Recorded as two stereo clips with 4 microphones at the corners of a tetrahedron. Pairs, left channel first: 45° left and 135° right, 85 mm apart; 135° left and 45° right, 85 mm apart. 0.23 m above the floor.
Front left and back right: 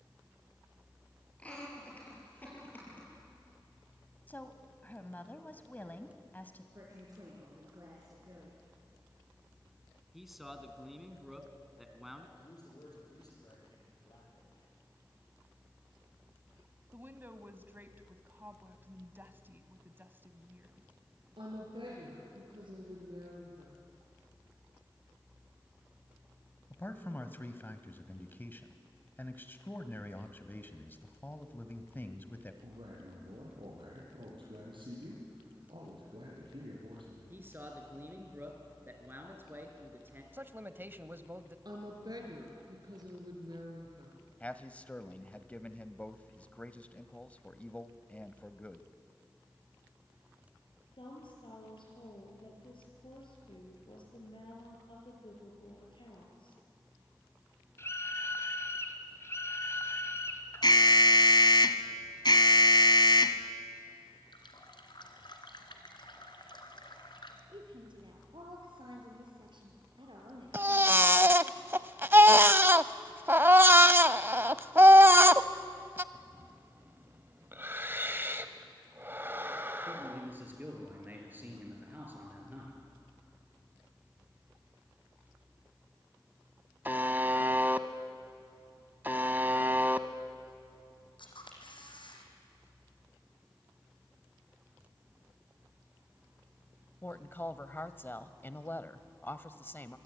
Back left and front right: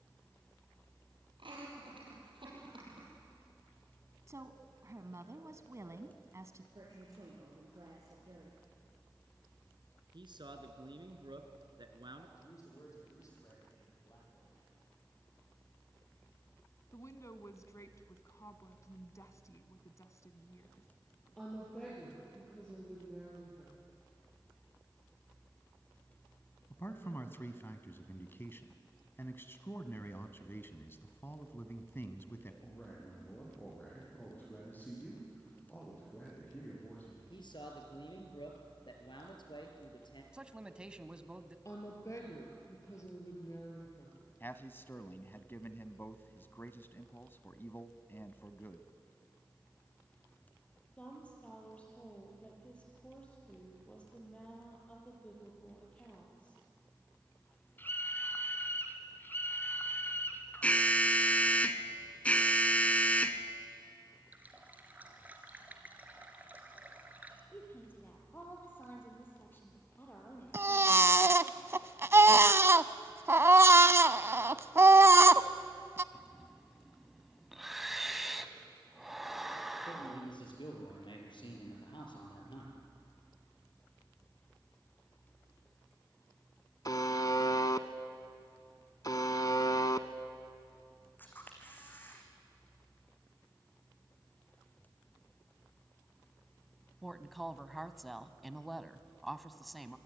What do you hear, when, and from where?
1.4 s laughter: 30° right, 5.5 m; by 3.1 s 25° right, 7 m
4.3 s a woman speaking: 15° right, 1.4 m
6.7 s a woman speaking: 85° right, 4.5 m
10.1 s a man speaking: 50° right, 2.5 m
12.4 s a man speaking: 85° left, 7.5 m
16.9 s a woman speaking: 165° left, 1.4 m
21.4 s a woman speaking: 145° right, 6 m
26.7 s a man speaking: 95° left, 1.5 m
32.6 s a man speaking: 155° right, 7 m
37.3 s a man speaking: 160° left, 4 m
40.3 s a man speaking: 110° right, 1.1 m
41.6 s a woman speaking: 170° right, 5 m
44.4 s a man speaking: 100° left, 1.0 m
51.0 s a woman speaking: 60° left, 6.5 m
57.8 s a scream: 85° left, 1.5 m
60.6 s an alarm: 65° left, 1.2 m
64.3 s a running tap: 25° left, 2.5 m
67.5 s a woman speaking: 160° right, 5 m
70.5 s a baby crying: 85° right, 0.5 m
76.1 s breathing: 130° right, 1.1 m
79.9 s a man speaking: 155° left, 5.5 m
86.8 s a buzzer: 160° left, 0.9 m
91.2 s a camera shutter: 65° left, 3 m
97.0 s a woman speaking: 45° left, 1.0 m